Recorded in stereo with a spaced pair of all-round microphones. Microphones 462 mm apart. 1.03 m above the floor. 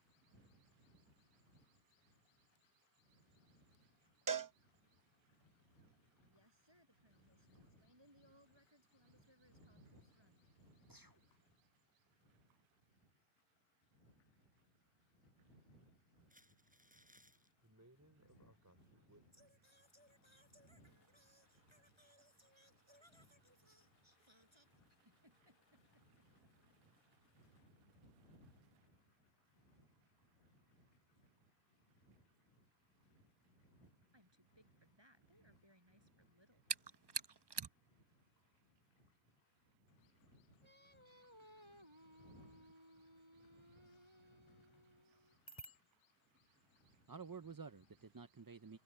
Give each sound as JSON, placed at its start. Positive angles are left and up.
{"t": 4.3, "sound": "a cowbell", "side_deg": -45}
{"t": 6.3, "sound": "a woman speaking", "side_deg": -65}
{"t": 10.9, "sound": "a gunshot", "side_deg": -45}
{"t": 16.3, "sound": "crumpling", "side_deg": -15}
{"t": 17.6, "sound": "a man speaking", "side_deg": -40}
{"t": 19.3, "sound": "singing", "side_deg": -80}
{"t": 24.9, "sound": "a giggle", "side_deg": -60}
{"t": 34.1, "sound": "a woman speaking", "side_deg": -65}
{"t": 36.7, "sound": "chewing", "side_deg": -60}
{"t": 40.6, "sound": "singing", "side_deg": -85}
{"t": 45.5, "sound": "a bicycle bell", "side_deg": 75}
{"t": 47.1, "sound": "a man speaking", "side_deg": -45}